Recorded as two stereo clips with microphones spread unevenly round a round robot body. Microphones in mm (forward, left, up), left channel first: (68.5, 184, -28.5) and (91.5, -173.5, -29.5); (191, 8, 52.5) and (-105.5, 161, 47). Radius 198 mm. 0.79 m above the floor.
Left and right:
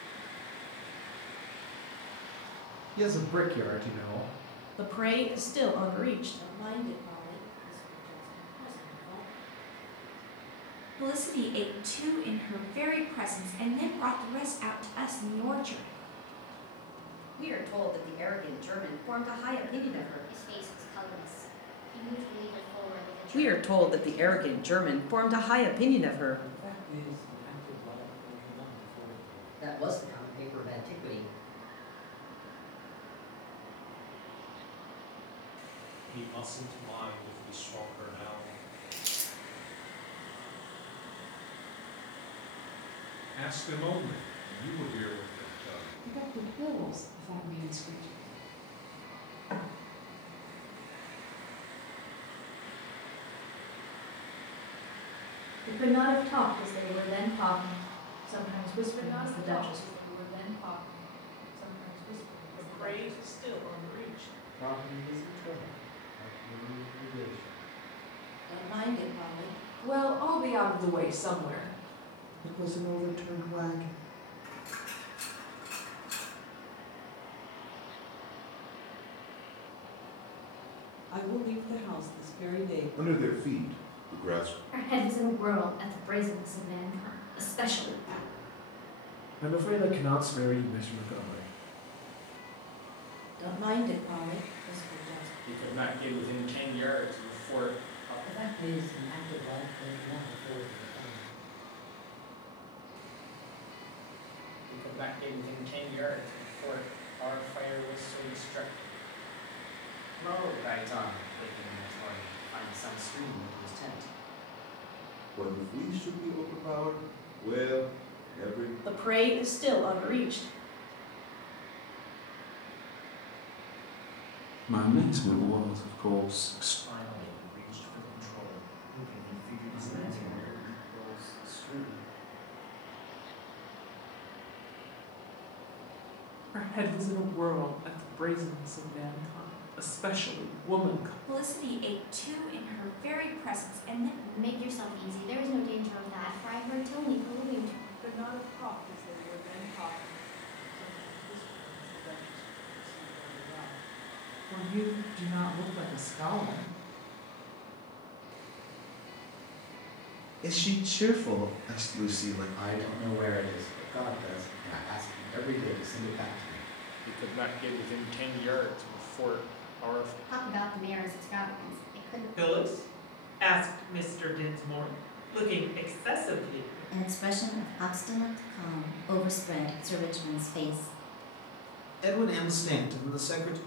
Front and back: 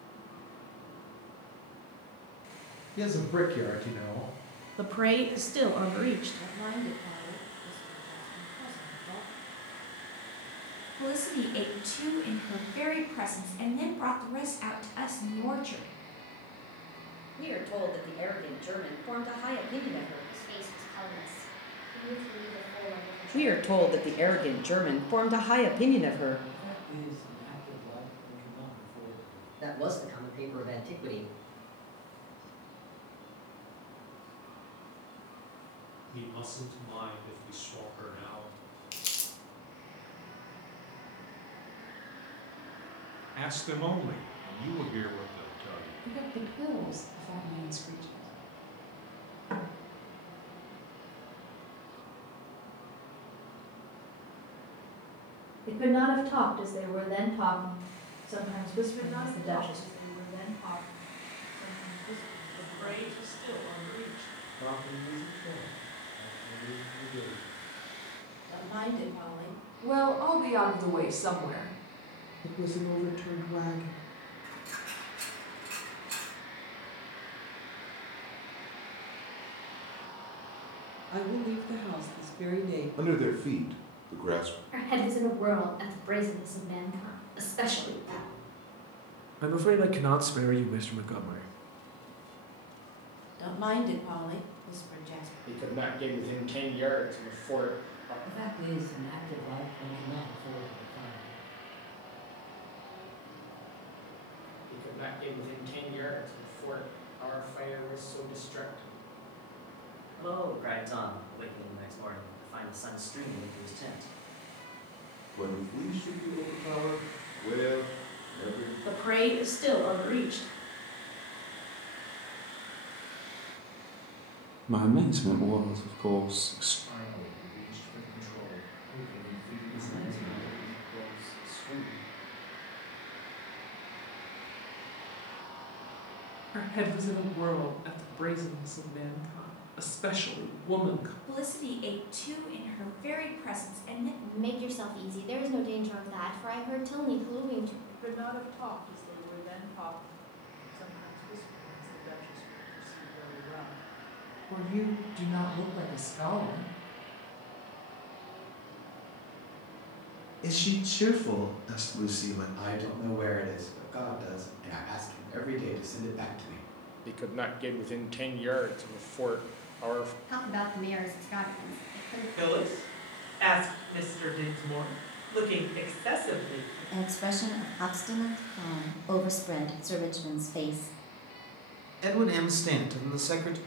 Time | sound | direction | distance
3.0 | a man speaking | 75° right | 0.7 m
4.8 | a woman speaking | 110° left | 0.6 m
6.4 | a woman speaking | 130° left | 0.9 m
11.0 | a woman speaking | 55° right | 0.7 m
17.4 | a woman speaking | 50° left | 1.2 m
20.3 | a woman speaking | 140° left | 2.5 m
23.3 | a woman speaking | 45° left | 0.7 m
26.5 | a man speaking | 115° left | 2 m
29.6 | a man speaking | 145° left | 2 m
36.1 | a man speaking | 70° right | 1.8 m
38.9 | crumpling | 35° right | 0.8 m
43.4 | a man speaking | 150° left | 0.7 m
46.0 | a woman speaking | 155° right | 0.8 m
49.5 | knocking | 110° left | 1.1 m
55.7 | a woman speaking | 135° right | 1.1 m
58.8 | a woman speaking | 60° right | 1.7 m
62.6 | a woman speaking | 155° left | 2.5 m
64.6 | a man speaking | 25° left | 1.2 m
68.5 | a woman speaking | 70° right | 1.8 m
69.8 | a woman speaking | 175° right | 1.1 m
72.4 | a woman speaking | 65° right | 0.6 m
74.4 | a dropped coin | 145° left | 2 m
81.1 | a woman speaking | 110° left | 0.9 m
83.0 | a man speaking | 145° right | 0.5 m
84.7 | a woman speaking | 120° left | 2.5 m
88.1 | tapping | 130° left | 2 m
89.4 | a man speaking | 160° left | 0.6 m
93.4 | a woman speaking | 30° right | 1.0 m
95.5 | a man speaking | 135° right | 1.0 m
98.2 | a man speaking | 115° left | 1.6 m
104.7 | a man speaking | 80° right | 1.9 m
110.2 | a man speaking | 125° left | 2.5 m
115.4 | a man speaking | 5° right | 1.2 m
118.8 | a woman speaking | 10° right | 1.7 m
124.7 | a man speaking | 85° left | 0.7 m
126.8 | a man speaking | 85° right | 1.8 m
129.7 | a man speaking | 80° right | 1.2 m
136.5 | a woman speaking | 10° left | 1.0 m
141.3 | a woman speaking | 85° right | 1.0 m
144.2 | a woman speaking | 85° left | 1.3 m
147.9 | a woman speaking | 175° right | 1.4 m
154.5 | a woman speaking | 45° right | 1.0 m
160.4 | a man speaking | straight ahead | 0.8 m
162.6 | a man speaking | 140° right | 1.3 m
167.1 | a man speaking | 65° left | 0.7 m
170.3 | a woman speaking | 30° left | 1.5 m
172.4 | a woman speaking | 130° left | 2.0 m
176.9 | a woman speaking | 55° left | 0.9 m
182.0 | a man speaking | 140° left | 0.9 m